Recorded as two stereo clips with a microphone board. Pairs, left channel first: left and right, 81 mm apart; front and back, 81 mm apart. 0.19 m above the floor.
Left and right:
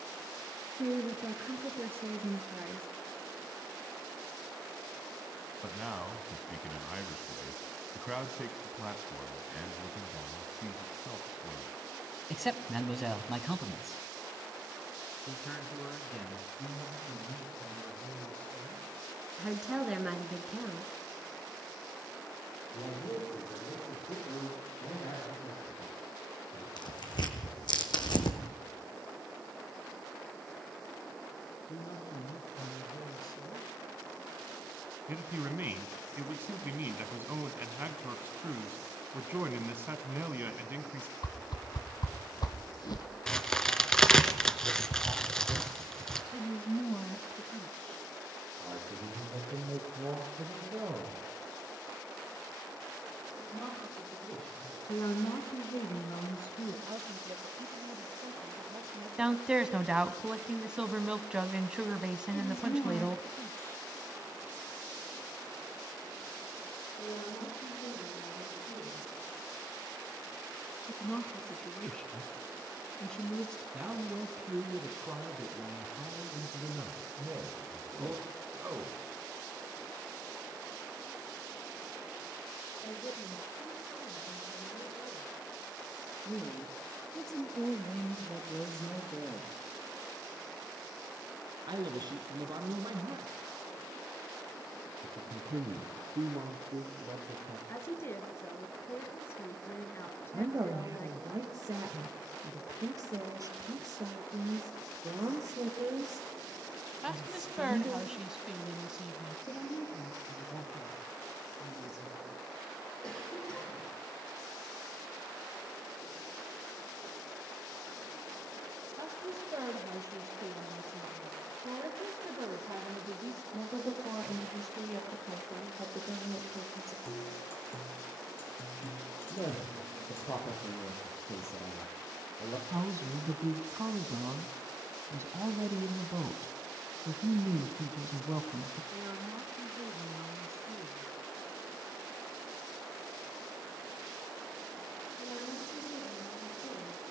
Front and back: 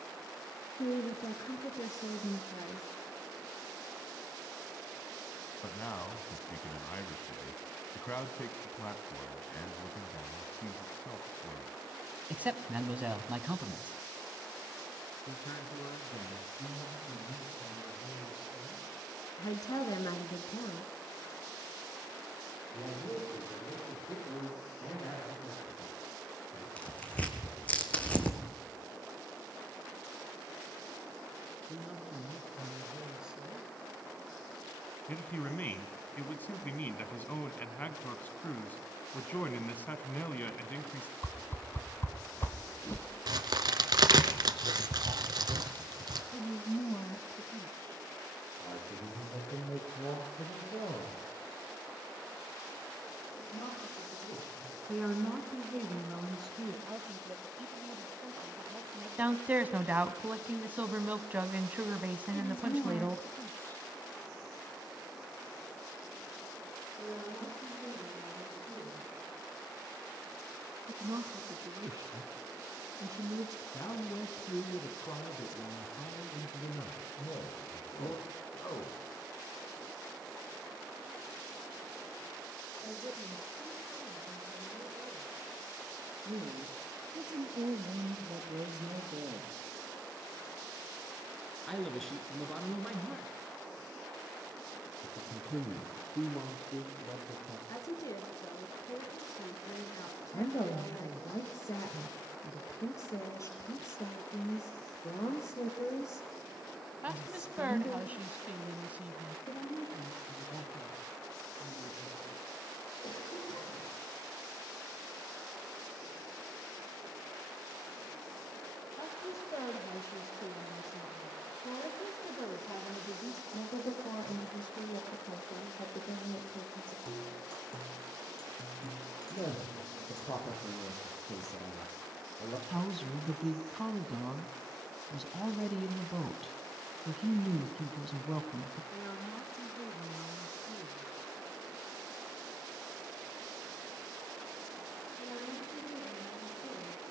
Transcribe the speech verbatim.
so able to comfort their souls in Christ. But now, to speak in an Irish voice, the crowd takes the platform and, looking down, sees itself swaying. Accept, mademoiselle, my compliments. We turn to her again. I'd tell them I had been count. Yet if he remained, it would simply mean that his own and Hagthorpe's crews would join in the Saturnalia and increase... And there's more to teach. I believe that they make more for themselves. We are not behaving on the street. Downstairs, no doubt, collecting the silver milk jug and sugar basin and the punch ladle. It's not her situation, and she moves down West View with a cry that ran high into the night. No, oh, oh. I've written two times in her new voice. Wind, listen for wind that blows no good. I love a sheep from the bottom of my heart. If he continues, Dumont did what the cat. As he did so, clear from sleep rang out Tempo had white satin, and a pink sash, pink stockings, brown slippers. Ask Miss Bird how she's feeling this evening. But I need to ask her about that. Ask Miss Bird how she's feeling this evening. Or if Mister Bird is having a busy... Never before in the history of the country had the government taken... Never had the proper thing like the face at all. Hauser, the big collie dog, was already in the boat, for he knew he was a welcome. They are not behaving on the street. They are not behaving on the street.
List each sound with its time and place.
0.8 s a woman speaking: 30° right, 2.5 m
5.6 s a man speaking: 10° right, 1.1 m
12.3 s a man speaking: straight behind, 1.1 m
15.3 s a man speaking: 10° left, 2.5 m
16.6 s a man speaking: 25° left, 7 m
19.4 s a woman speaking: 10° right, 2 m
22.7 s a man speaking: 50° left, 9.5 m
26.8 s tearing paper: 75° left, 2 m
31.7 s a man speaking: 100° left, 2.5 m
35.1 s a man speaking: 50° right, 1.6 m
41.2 s a whoosh: 60° left, 1.4 m
43.3 s a crack: 170° left, 1.4 m
46.3 s a woman speaking: 30° left, 1.1 m
48.6 s a man speaking: 30° right, 6.5 m
53.4 s a woman speaking: 10° left, 8 m
54.9 s a woman speaking: 95° left, 2 m
56.9 s a woman speaking: 100° right, 4.5 m
59.2 s a woman speaking: 150° right, 1.1 m
62.3 s a woman speaking: 50° left, 1.6 m
67.0 s a woman speaking: 70° left, 9.5 m
70.9 s a woman speaking: 165° left, 1.4 m
73.7 s a man speaking: 25° right, 2 m
77.2 s a man speaking: 30° right, 4.5 m
82.8 s a woman speaking: 125° left, 4 m
86.2 s a woman speaking: 170° left, 2 m
91.7 s a man speaking: 85° right, 2.5 m
95.0 s a man speaking: 80° right, 4 m
97.7 s a woman speaking: 35° left, 3 m
100.3 s a woman speaking: 45° right, 3.5 m
107.0 s a woman speaking: 155° right, 1.0 m
109.5 s a woman speaking: 45° left, 4.5 m
113.0 s a cough: 10° left, 8.5 m
119.0 s a woman speaking: 50° right, 5.5 m
123.5 s a woman speaking: straight ahead, 5 m
127.0 s a guitar: 30° left, 5 m
129.3 s a man speaking: 40° left, 4.5 m
132.7 s a woman speaking: 90° right, 1.2 m
138.9 s a woman speaking: 55° right, 2.5 m
145.2 s a woman speaking: 55° left, 8 m